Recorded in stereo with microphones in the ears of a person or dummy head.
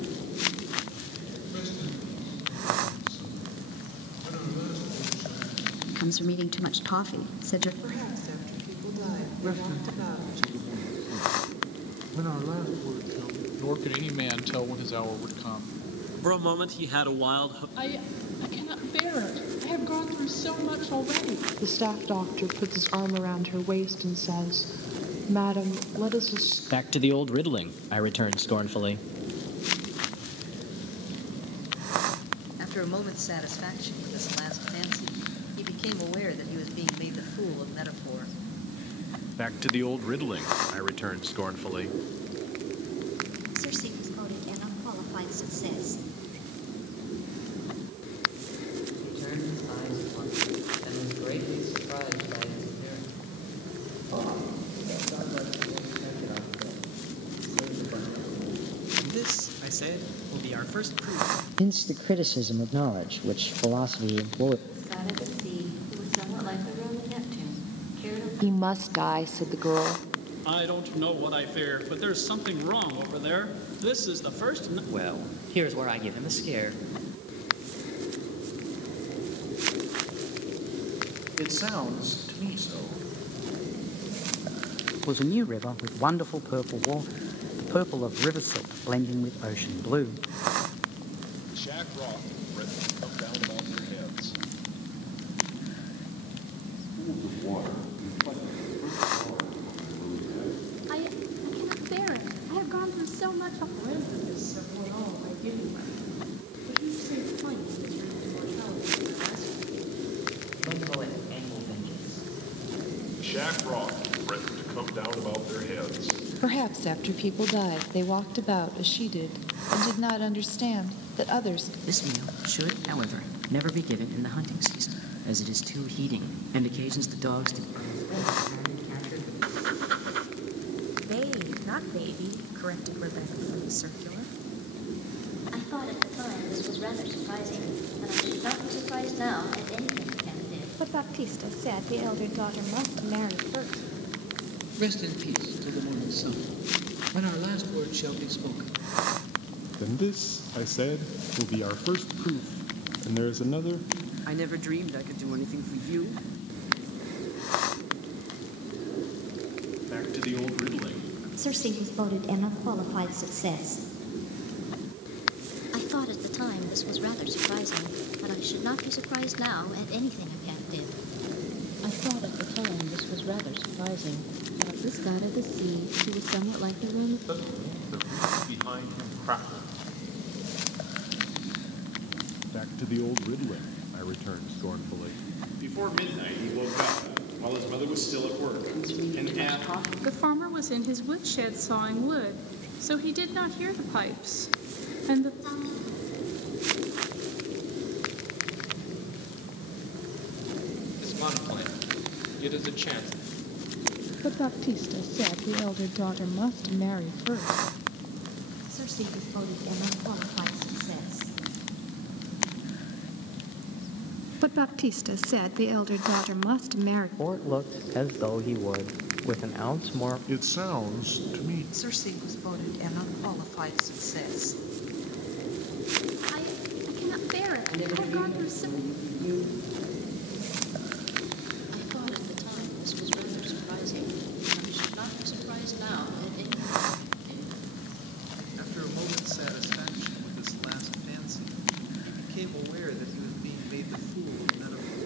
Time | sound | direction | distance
1.5 | a man speaking | 55° left (ahead or behind) | 7 m
5.9 | a woman speaking | 70° left (ahead or behind) | 0.8 m
7.8 | a woman speaking | 80° right | 6.5 m
9.4 | a man speaking | 15° right (ahead or behind) | 1.4 m
13.6 | a man speaking | 25° left (ahead or behind) | 1.1 m
16.2 | a man speaking | 80° right | 0.6 m
17.8 | a woman speaking | 25° left (ahead or behind) | 3 m
21.6 | a woman speaking | 20° right (ahead or behind) | 1.6 m
26.7 | a man speaking | 35° left (ahead or behind) | 0.5 m
32.6 | a man speaking | 75° left (ahead or behind) | 1.4 m
39.4 | a man speaking | 5° left (ahead or behind) | 0.5 m
43.6 | a woman speaking | 75° right (ahead or behind) | 3 m
49.0 | a man speaking | 30° left (ahead or behind) | 5.5 m
54.1 | a man speaking | 35° right (ahead or behind) | 2.5 m
59.0 | a man speaking | 80° right | 1.5 m
61.6 | a man speaking | 35° right (ahead or behind) | 0.5 m
64.7 | a woman speaking | centre (ahead or behind) | 5 m
68.4 | a woman speaking | 20° right (ahead or behind) | 0.8 m
70.5 | a man speaking | 75° right (ahead or behind) | 1.5 m
74.9 | a man speaking | 35° right (ahead or behind) | 1.1 m
81.4 | a man speaking | 10° right (ahead or behind) | 2.5 m
85.1 | a man speaking | 15° left (ahead or behind) | 0.5 m
91.5 | a man speaking | 25° left (ahead or behind) | 1.9 m
97.0 | a man speaking | 35° left (ahead or behind) | 4 m
100.9 | a woman speaking | 75° right (ahead or behind) | 0.9 m
103.8 | a woman speaking | 50° right (ahead or behind) | 4 m
110.6 | a man speaking | 15° left (ahead or behind) | 7 m
113.2 | a man speaking | 5° left (ahead or behind) | 5 m
116.4 | a woman speaking | 40° left (ahead or behind) | 1.1 m
121.9 | a man speaking | 55° right (ahead or behind) | 1.3 m
127.8 | a man speaking | 65° left (ahead or behind) | 7 m
129.4 | breathing | 55° right (ahead or behind) | 0.6 m
131.1 | a woman speaking | 70° right (ahead or behind) | 1.3 m
135.5 | a woman speaking | 10° left (ahead or behind) | 5 m
140.8 | a woman speaking | 30° right (ahead or behind) | 1.0 m
144.8 | a man speaking | 55° right (ahead or behind) | 2.5 m
149.8 | a man speaking | 35° left (ahead or behind) | 0.7 m
154.3 | a woman speaking | 55° right (ahead or behind) | 0.7 m
159.9 | a man speaking | centre (ahead or behind) | 4 m
161.4 | a woman speaking | 25° right (ahead or behind) | 1.5 m
165.7 | a woman speaking | 80° left | 1.0 m
171.8 | a woman speaking | 30° right (ahead or behind) | 1.1 m
174.8 | a woman speaking | 70° right (ahead or behind) | 0.7 m
177.3 | a man speaking | 15° right (ahead or behind) | 2 m
182.5 | a man speaking | 40° left (ahead or behind) | 0.6 m
185.6 | a man speaking | 40° right (ahead or behind) | 3.5 m
188.6 | a woman speaking | 30° left (ahead or behind) | 3 m
190.1 | a woman speaking | 55° right (ahead or behind) | 0.9 m
195.4 | a woman speaking | 65° left (ahead or behind) | 8 m
201.0 | a man speaking | 55° left (ahead or behind) | 3 m
204.2 | a woman speaking | 20° left (ahead or behind) | 0.5 m
208.7 | a woman speaking | 85° right | 2.5 m
214.4 | a woman speaking | 70° right (ahead or behind) | 0.6 m
217.2 | a man speaking | 10° left (ahead or behind) | 0.6 m
220.3 | a man speaking | 10° right (ahead or behind) | 0.9 m
221.7 | a woman speaking | 70° left (ahead or behind) | 1.7 m
226.3 | a woman speaking | 65° right (ahead or behind) | 1.2 m
227.7 | a woman speaking | 30° right (ahead or behind) | 7.5 m
231.7 | a woman speaking | 65° right (ahead or behind) | 4.5 m
238.6 | a man speaking | 85° right | 2 m